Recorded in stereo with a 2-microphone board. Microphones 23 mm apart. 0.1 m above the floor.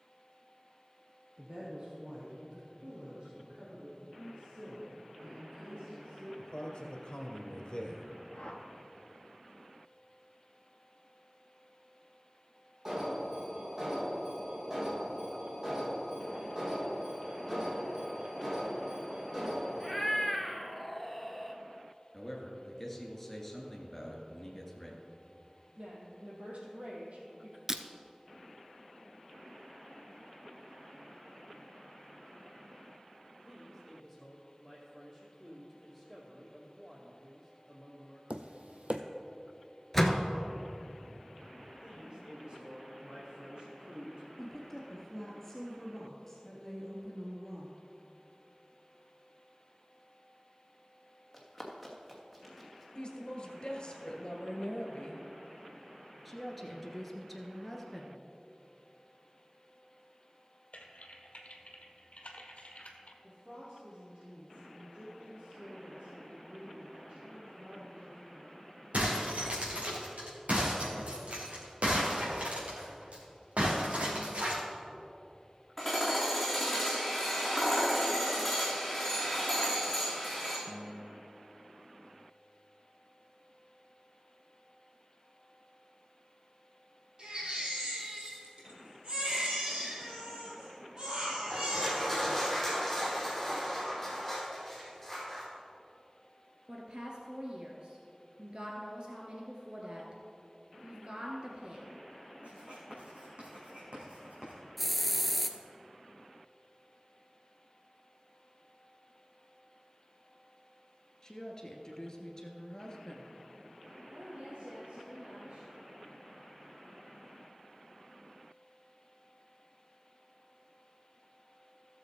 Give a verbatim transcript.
The bed was white, and the pillows were covered with pink silk and encased silk. Products of the colony were there. However, I guess he will say something about it when he gets ready. Then, in a burst of rage, he... silver box that lay open on the wall. He's the most desperate lover in Araby. She ought to introduce me to her husband. The frost was intense and dripping surface of the breathing God knows how many before that. We've gone the pain. She ought to introduce me to her husband. Oh, yes, yes, so much.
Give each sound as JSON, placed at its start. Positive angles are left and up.
{"t": 1.4, "sound": "a woman speaking", "side_deg": -35, "distance_m": 2.5}
{"t": 6.4, "sound": "a man speaking", "side_deg": 40, "distance_m": 1.8}
{"t": 8.3, "sound": "a whoosh", "side_deg": 50, "distance_m": 1.1}
{"t": 12.8, "sound": "an alarm", "side_deg": -20, "distance_m": 4.0}
{"t": 19.8, "sound": "a cat meowing", "side_deg": 10, "distance_m": 0.8}
{"t": 22.1, "sound": "a man speaking", "side_deg": 10, "distance_m": 1.9}
{"t": 25.8, "sound": "a woman speaking", "side_deg": -70, "distance_m": 3.0}
{"t": 27.7, "sound": "breaking glass", "side_deg": -25, "distance_m": 0.6}
{"t": 33.5, "sound": "a man speaking", "side_deg": 0, "distance_m": 2.5}
{"t": 38.3, "sound": "tapping", "side_deg": -70, "distance_m": 0.7}
{"t": 39.9, "sound": "a door slam", "side_deg": 5, "distance_m": 1.1}
{"t": 41.8, "sound": "a man speaking", "side_deg": -45, "distance_m": 4.0}
{"t": 44.4, "sound": "a woman speaking", "side_deg": 15, "distance_m": 1.8}
{"t": 51.3, "sound": "running footsteps", "side_deg": 0, "distance_m": 2.0}
{"t": 53.0, "sound": "a woman speaking", "side_deg": 40, "distance_m": 1.7}
{"t": 56.2, "sound": "a woman speaking", "side_deg": 0, "distance_m": 1.5}
{"t": 60.7, "sound": "typing on a keyboard", "side_deg": 70, "distance_m": 1.2}
{"t": 63.2, "sound": "a woman speaking", "side_deg": -45, "distance_m": 3.5}
{"t": 68.9, "sound": "breaking glass", "side_deg": -85, "distance_m": 3.5}
{"t": 75.8, "sound": "hammering", "side_deg": 0, "distance_m": 3.5}
{"t": 80.7, "sound": "a guitar", "side_deg": -5, "distance_m": 0.8}
{"t": 87.2, "sound": "a baby crying", "side_deg": -40, "distance_m": 2.5}
{"t": 91.5, "sound": "crushing", "side_deg": 0, "distance_m": 4.0}
{"t": 96.7, "sound": "a woman speaking", "side_deg": -40, "distance_m": 1.5}
{"t": 102.4, "sound": "writing", "side_deg": -75, "distance_m": 3.0}
{"t": 104.8, "sound": "a hiss", "side_deg": 0, "distance_m": 0.7}
{"t": 111.2, "sound": "a woman speaking", "side_deg": 30, "distance_m": 1.4}
{"t": 114.1, "sound": "a woman speaking", "side_deg": -65, "distance_m": 3.0}